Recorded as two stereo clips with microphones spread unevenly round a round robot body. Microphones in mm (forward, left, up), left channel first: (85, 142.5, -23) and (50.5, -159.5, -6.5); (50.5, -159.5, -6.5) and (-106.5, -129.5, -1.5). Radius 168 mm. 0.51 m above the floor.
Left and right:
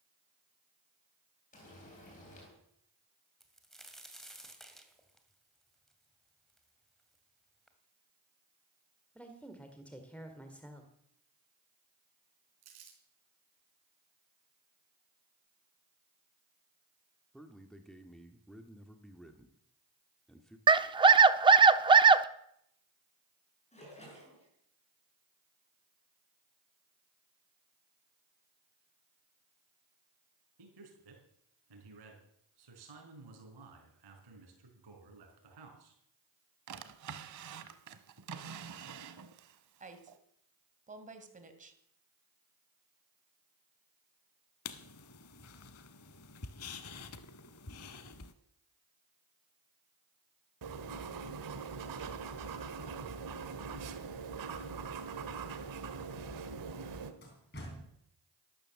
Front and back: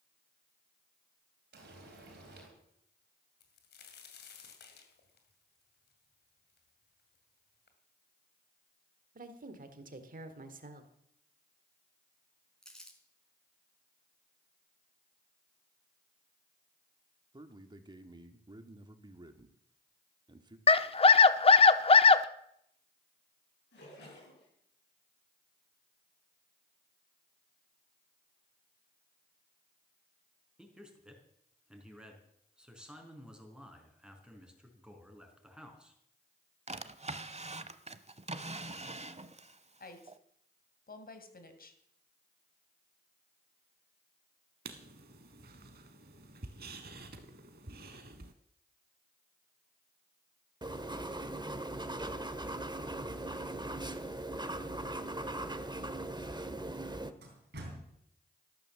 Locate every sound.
1.5 s frying: 150° left, 4 m
3.4 s a crack: 5° right, 2 m
9.2 s a woman speaking: 165° left, 1.7 m
12.6 s crumpling: 95° right, 4.5 m
17.3 s a man speaking: 165° left, 1.2 m
20.7 s a scream: 25° right, 0.8 m
23.7 s a splash: 15° left, 7 m
30.6 s a man speaking: 105° right, 4.5 m
36.7 s a drawer: 140° right, 1.0 m
39.8 s a woman speaking: 30° right, 2.5 m
44.6 s writing: 130° left, 0.8 m
50.6 s writing: 125° right, 1.4 m
57.2 s a door slam: 145° left, 3 m